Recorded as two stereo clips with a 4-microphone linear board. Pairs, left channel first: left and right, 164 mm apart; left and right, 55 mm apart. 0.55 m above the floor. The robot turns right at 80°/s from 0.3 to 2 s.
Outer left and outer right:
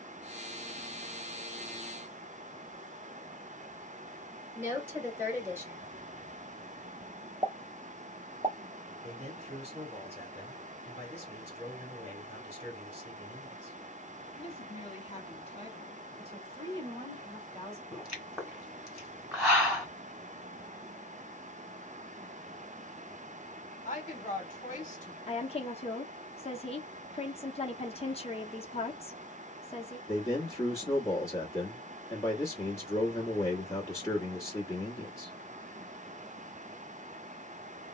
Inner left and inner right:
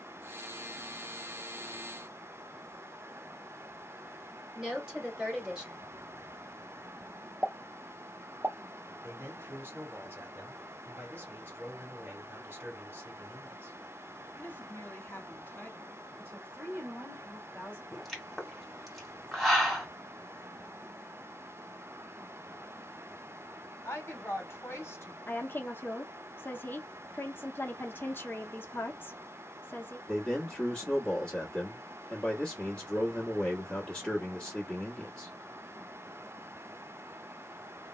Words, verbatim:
Note to the third edition. They then threw snowballs at them, and by this means drove them away without disturbing the sleeping infants. This is nearly half the title. It's a three and one half thousand. I can draw a trace to... I am King Arthur, says he, prince and plenipotentiary of these parts, says he. They then threw snowballs at them, and by this means drove them away without disturbing the sleeping Indians.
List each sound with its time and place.
4.5 s a woman speaking: 15° right (ahead or behind), 1.7 m
7.4 s a pop: 30° right (ahead or behind), 0.6 m
9.0 s a man speaking: 40° right (ahead or behind), 1.8 m
14.4 s a woman speaking: 35° left (ahead or behind), 1.4 m
16.2 s a woman speaking: 35° right (ahead or behind), 1.7 m
17.9 s a pop: 5° right (ahead or behind), 1.8 m
23.9 s a woman speaking: 45° left (ahead or behind), 1.6 m
25.3 s a woman speaking: 35° left (ahead or behind), 0.8 m
30.1 s a man speaking: 15° left (ahead or behind), 1.2 m